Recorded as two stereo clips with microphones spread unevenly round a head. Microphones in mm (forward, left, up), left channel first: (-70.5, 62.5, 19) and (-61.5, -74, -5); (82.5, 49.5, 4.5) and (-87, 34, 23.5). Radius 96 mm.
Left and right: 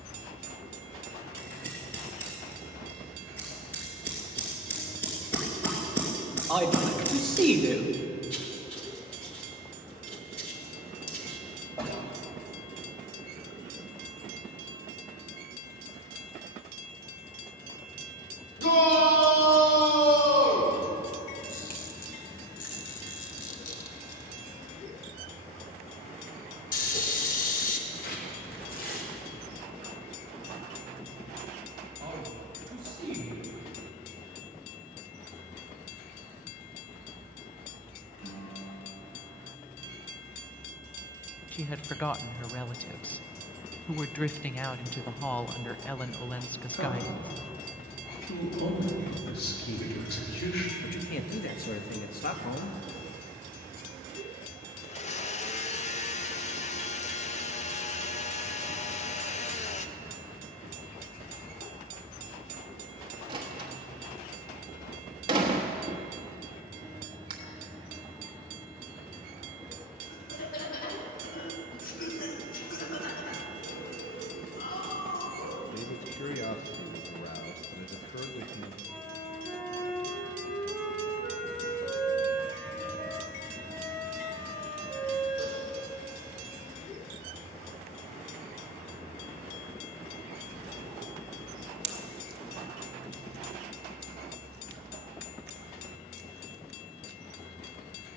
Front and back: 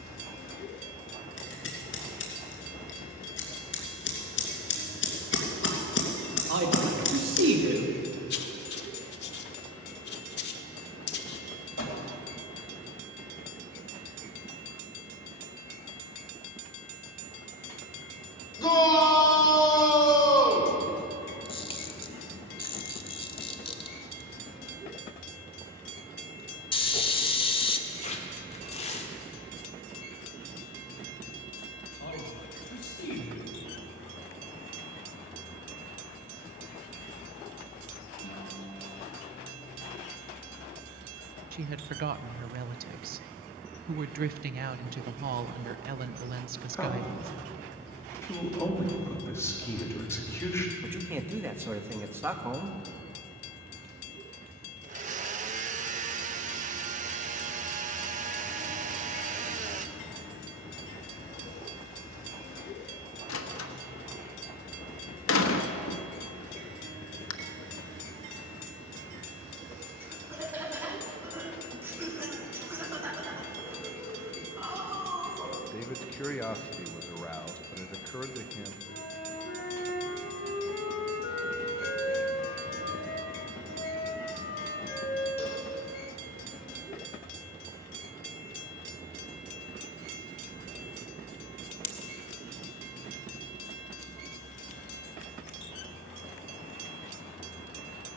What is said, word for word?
I'd like to see you. She had forgotten her relatives, who were drifting out into the hall under Ellen Olenska's guidance. You only put the scheme into execution. But you can't do that sort of thing at Stockholm. David's curiosity was aroused, but it occurred to him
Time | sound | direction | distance
1.4 | scissors | 15° left | 2.5 m
6.5 | a man speaking | 175° right | 2 m
8.3 | writing | 15° left | 1.0 m
11.8 | a door slam | 10° left | 3 m
18.6 | a shout | 75° left | 3.5 m
21.4 | a camera shutter | 65° left | 1.1 m
27.9 | tearing paper | 50° left | 1.8 m
32.0 | a man speaking | 25° right | 2 m
38.2 | a guitar | 55° left | 6 m
41.5 | a woman speaking | straight behind | 0.5 m
46.7 | a man speaking | 80° left | 2.5 m
50.8 | a man speaking | 105° left | 1.3 m
54.8 | a blender | 135° left | 0.8 m
63.3 | a door slam | 20° right | 0.9 m
70.0 | laughter | 105° left | 2.5 m
75.7 | a man speaking | 75° left | 0.9 m
78.8 | a flute | 10° left | 5.5 m
85.4 | a cowbell | 60° left | 3 m
91.8 | a pop | 50° right | 0.8 m